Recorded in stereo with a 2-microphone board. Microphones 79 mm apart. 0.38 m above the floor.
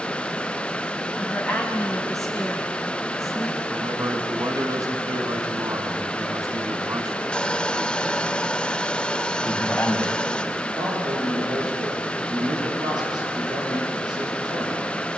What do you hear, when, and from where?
1.2 s a woman speaking: 5° left (ahead or behind), 3 m; by 3.6 s 10° left (ahead or behind), 4 m
3.7 s a man speaking: 45° right (ahead or behind), 3.5 m
7.3 s sawing: 15° left (ahead or behind), 0.9 m
9.4 s a man speaking: 20° left (ahead or behind), 3 m
10.8 s a man speaking: 60° right (ahead or behind), 9 m